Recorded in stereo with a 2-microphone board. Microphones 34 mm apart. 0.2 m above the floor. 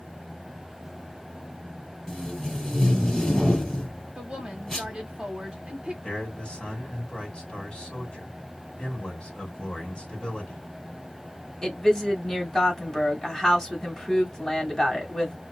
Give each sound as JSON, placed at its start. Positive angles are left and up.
{"t": 2.1, "sound": "tape being pulled", "side_deg": 20, "distance_m": 1.5}
{"t": 4.2, "sound": "a woman speaking", "side_deg": -20, "distance_m": 1.0}
{"t": 6.0, "sound": "a man speaking", "side_deg": 30, "distance_m": 1.7}
{"t": 11.6, "sound": "a woman speaking", "side_deg": 15, "distance_m": 1.4}